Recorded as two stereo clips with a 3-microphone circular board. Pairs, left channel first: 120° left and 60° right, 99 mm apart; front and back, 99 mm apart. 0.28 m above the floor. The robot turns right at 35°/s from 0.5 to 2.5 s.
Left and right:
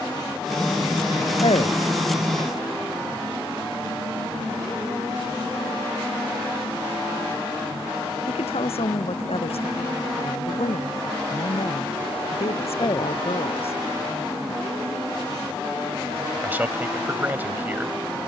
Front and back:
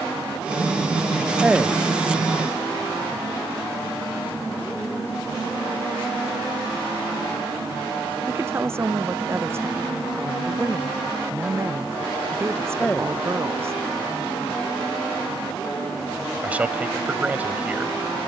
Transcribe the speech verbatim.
É. You can tell us only what the others have. A woman, more men, babies for all the girls. I shall take it for granted here.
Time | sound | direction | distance
1.4 | a man speaking | 100° left | ?
8.3 | a woman speaking | 115° left | ?
12.8 | a man speaking | 80° left | ?
16.4 | a man speaking | 115° right | ?